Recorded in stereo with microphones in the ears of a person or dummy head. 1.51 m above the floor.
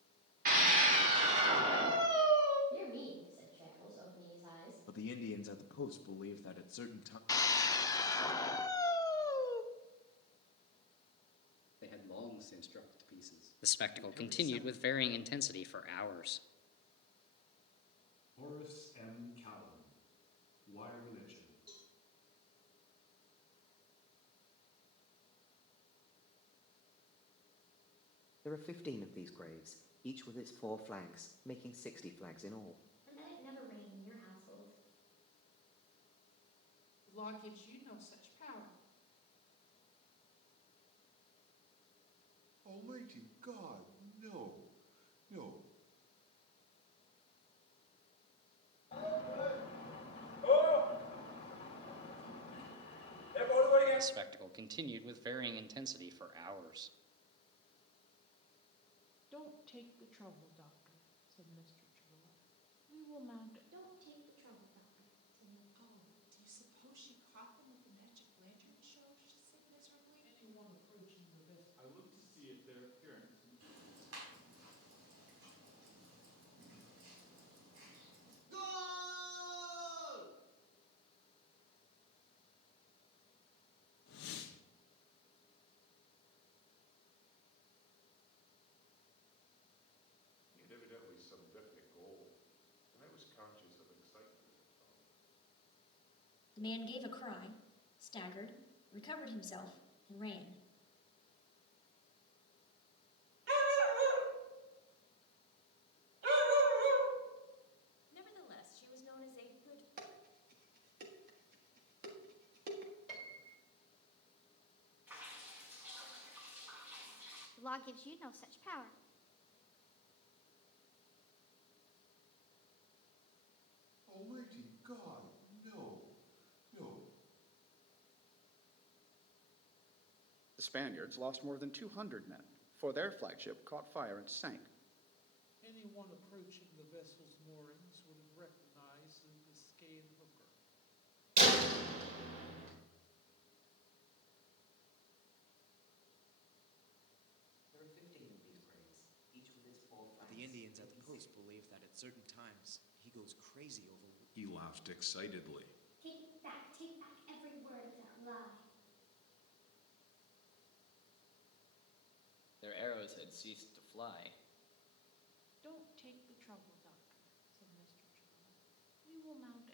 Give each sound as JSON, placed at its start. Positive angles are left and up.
{"t": 0.5, "sound": "a scream", "side_deg": -45, "distance_m": 2.5}
{"t": 2.7, "sound": "a woman speaking", "side_deg": -20, "distance_m": 2.5}
{"t": 4.9, "sound": "a man speaking", "side_deg": 70, "distance_m": 0.6}
{"t": 7.3, "sound": "a scream", "side_deg": 20, "distance_m": 0.7}
{"t": 11.8, "sound": "a man speaking", "side_deg": 75, "distance_m": 0.9}
{"t": 13.6, "sound": "a man speaking", "side_deg": 55, "distance_m": 0.5}
{"t": 18.4, "sound": "a man speaking", "side_deg": 40, "distance_m": 4.0}
{"t": 21.7, "sound": "a cowbell", "side_deg": -25, "distance_m": 2.5}
{"t": 28.4, "sound": "a man speaking", "side_deg": 5, "distance_m": 0.5}
{"t": 33.1, "sound": "a woman speaking", "side_deg": 5, "distance_m": 5.5}
{"t": 37.1, "sound": "a woman speaking", "side_deg": 40, "distance_m": 1.9}
{"t": 42.6, "sound": "a man speaking", "side_deg": -40, "distance_m": 0.9}
{"t": 48.9, "sound": "a shout", "side_deg": 35, "distance_m": 3.0}
{"t": 54.0, "sound": "a man speaking", "side_deg": -25, "distance_m": 0.7}
{"t": 59.3, "sound": "a woman speaking", "side_deg": 0, "distance_m": 1.0}
{"t": 63.7, "sound": "a woman speaking", "side_deg": -70, "distance_m": 1.5}
{"t": 65.8, "sound": "a woman speaking", "side_deg": -75, "distance_m": 3.0}
{"t": 70.2, "sound": "a man speaking", "side_deg": 40, "distance_m": 3.5}
{"t": 71.8, "sound": "a man speaking", "side_deg": -10, "distance_m": 1.9}
{"t": 73.6, "sound": "ticking", "side_deg": -85, "distance_m": 5.0}
{"t": 78.5, "sound": "a shout", "side_deg": -55, "distance_m": 2.0}
{"t": 84.1, "sound": "a whoosh", "side_deg": 65, "distance_m": 0.9}
{"t": 90.5, "sound": "a man speaking", "side_deg": 10, "distance_m": 2.5}
{"t": 96.6, "sound": "a woman speaking", "side_deg": 25, "distance_m": 1.8}
{"t": 103.5, "sound": "a dog barking", "side_deg": -70, "distance_m": 3.0}
{"t": 108.1, "sound": "a woman speaking", "side_deg": 80, "distance_m": 1.5}
{"t": 110.0, "sound": "dishes clattering", "side_deg": -60, "distance_m": 1.6}
{"t": 113.1, "sound": "a piano", "side_deg": 0, "distance_m": 2.5}
{"t": 115.1, "sound": "dripping", "side_deg": -10, "distance_m": 2.0}
{"t": 117.6, "sound": "a woman speaking", "side_deg": 5, "distance_m": 0.6}
{"t": 124.1, "sound": "a man speaking", "side_deg": -25, "distance_m": 3.0}
{"t": 130.6, "sound": "a man speaking", "side_deg": -15, "distance_m": 0.5}
{"t": 135.6, "sound": "a man speaking", "side_deg": 15, "distance_m": 1.4}
{"t": 141.4, "sound": "a door slam", "side_deg": -50, "distance_m": 4.0}
{"t": 147.7, "sound": "a man speaking", "side_deg": 25, "distance_m": 4.0}
{"t": 150.2, "sound": "a man speaking", "side_deg": -60, "distance_m": 0.8}
{"t": 154.3, "sound": "a man speaking", "side_deg": 70, "distance_m": 0.7}
{"t": 156.0, "sound": "a woman speaking", "side_deg": -40, "distance_m": 5.0}
{"t": 162.6, "sound": "a man speaking", "side_deg": 30, "distance_m": 0.7}
{"t": 165.6, "sound": "a woman speaking", "side_deg": 0, "distance_m": 1.3}